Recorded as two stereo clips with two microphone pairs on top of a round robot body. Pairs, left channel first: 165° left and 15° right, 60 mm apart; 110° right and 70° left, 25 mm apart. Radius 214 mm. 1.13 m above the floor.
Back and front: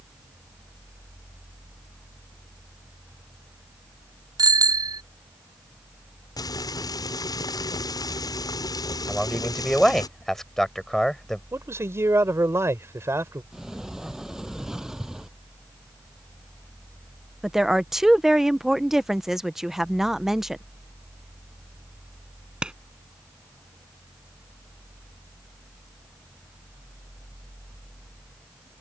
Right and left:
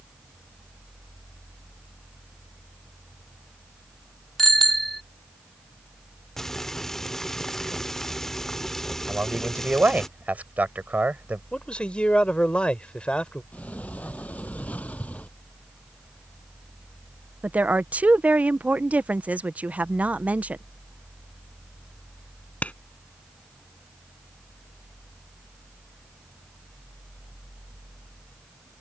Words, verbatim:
How long do you need to be away? Asked Doctor Carr. The... What was a year out of her life, if after... But there are two very important differences which you have not mentioned.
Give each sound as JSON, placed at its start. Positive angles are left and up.
{"t": 4.4, "sound": "a bicycle bell", "azimuth_deg": -25}
{"t": 6.4, "sound": "frying", "azimuth_deg": 175}
{"t": 9.1, "sound": "a man speaking", "azimuth_deg": 80}
{"t": 11.5, "sound": "a man speaking", "azimuth_deg": -65}
{"t": 13.5, "sound": "a sliding door", "azimuth_deg": -100}
{"t": 17.4, "sound": "a woman speaking", "azimuth_deg": 70}
{"t": 22.6, "sound": "a clap", "azimuth_deg": -90}